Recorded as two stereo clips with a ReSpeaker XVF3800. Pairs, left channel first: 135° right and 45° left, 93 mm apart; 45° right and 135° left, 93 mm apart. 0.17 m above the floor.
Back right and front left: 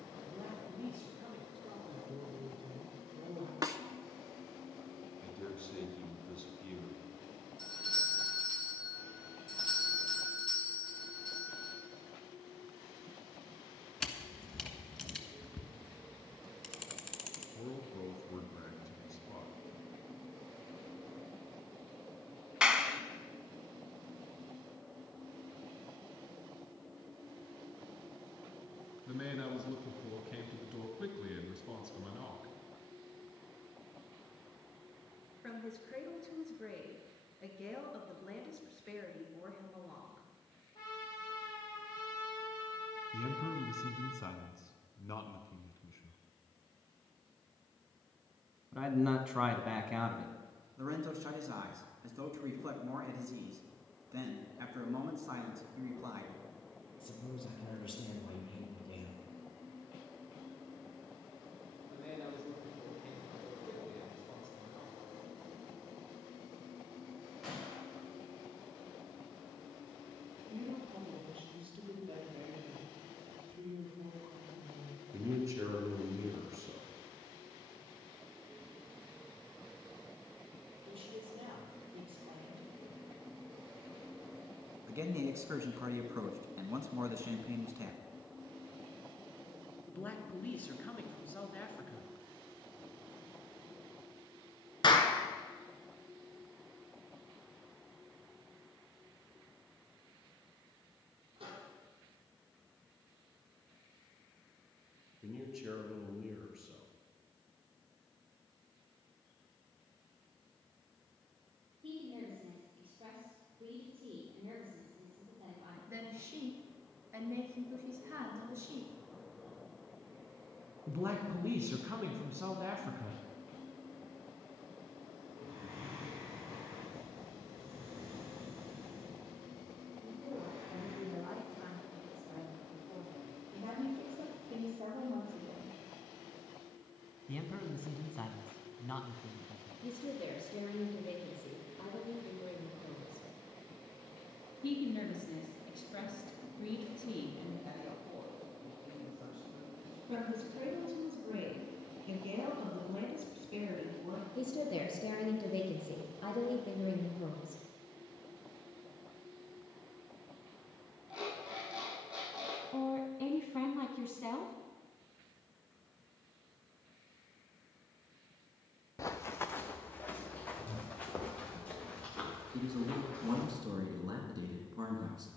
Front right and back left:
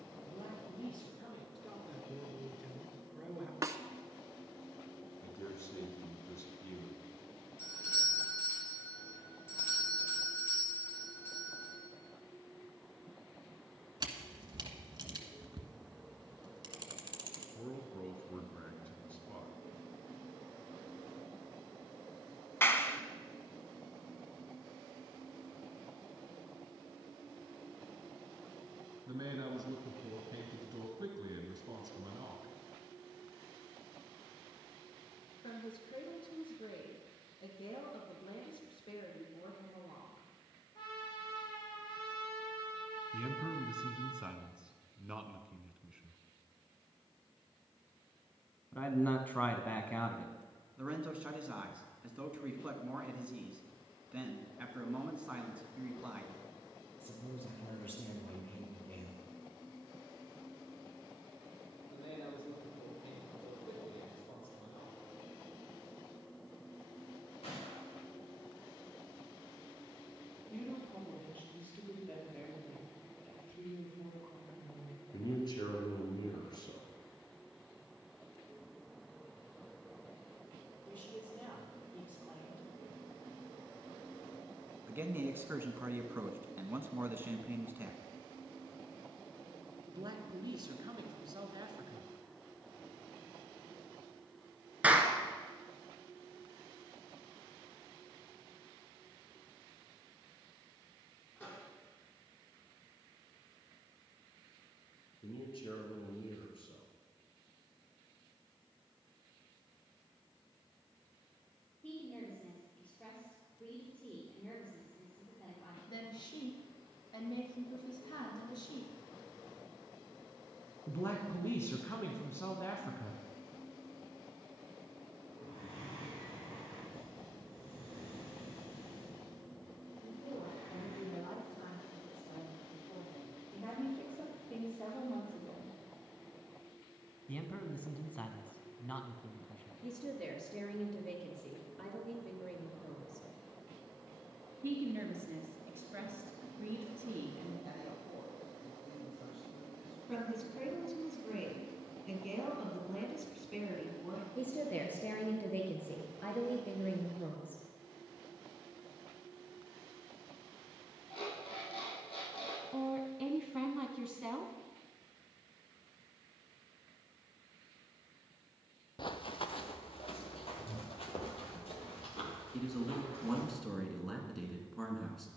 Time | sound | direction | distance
0.2 | a man speaking | 20° right | 3.5 m
1.6 | a man speaking | 45° left | 2.5 m
3.6 | a snare drum | 85° left | 0.8 m
5.2 | a man speaking | 70° right | 1.8 m
7.6 | a doorbell | 105° right | 4.5 m
14.0 | a camera shutter | 145° left | 1.3 m
17.6 | a man speaking | 115° right | 1.6 m
22.6 | a clap | 20° right | 0.8 m
29.1 | a man speaking | 125° left | 2 m
35.4 | a woman speaking | 50° right | 3 m
40.8 | a trumpet | 85° right | 4.5 m
43.1 | a man speaking | 150° right | 1.2 m
48.7 | a man speaking | 20° right | 1.1 m
50.8 | a man speaking | 65° left | 1.7 m
57.0 | a man speaking | 110° right | 3.5 m
61.9 | a man speaking | 55° right | 4.5 m
67.4 | a gunshot | 40° right | 7.5 m
70.5 | a woman speaking | 30° left | 4 m
75.1 | a man speaking | 10° right | 2.5 m
80.8 | a man speaking | 30° left | 4.5 m
84.9 | a man speaking | 85° left | 1.3 m
89.9 | a man speaking | 160° left | 1.8 m
94.8 | a clap | 150° right | 1.7 m
101.4 | a microwave | 25° left | 5.5 m
105.2 | a man speaking | 40° right | 3.5 m
111.8 | a woman speaking | 30° left | 4 m
115.9 | a woman speaking | 15° right | 2.5 m
120.9 | a man speaking | straight ahead | 1.6 m
125.3 | breathing | 20° right | 4.5 m
130.0 | a woman speaking | 40° right | 6.5 m
133.5 | a woman speaking | 30° left | 4 m
137.3 | a man speaking | 90° right | 1.1 m
139.8 | a woman speaking | 125° right | 3 m
144.6 | a woman speaking | 165° right | 3 m
147.6 | a man speaking | 30° right | 5.5 m
150.1 | a woman speaking | 40° left | 5 m
154.3 | a woman speaking | 115° right | 2.5 m
161.1 | an alarm clock | 35° right | 4.5 m
162.7 | a woman speaking | 155° right | 1.2 m
169.0 | running footsteps | 80° right | 0.8 m
172.5 | a man speaking | 40° left | 2.5 m